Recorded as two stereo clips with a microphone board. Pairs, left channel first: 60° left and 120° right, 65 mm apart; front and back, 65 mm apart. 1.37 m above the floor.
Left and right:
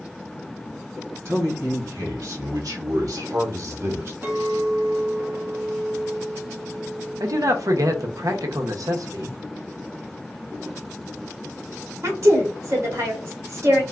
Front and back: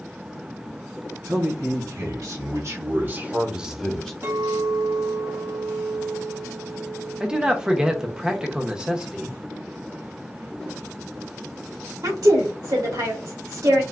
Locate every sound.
1.2 s a man speaking: 160° right, 1.7 m; by 4.1 s 80° right, 0.9 m
4.2 s a clink: 160° right, 0.9 m
7.2 s a man speaking: 105° right, 0.7 m
12.0 s a woman speaking: 160° right, 1.4 m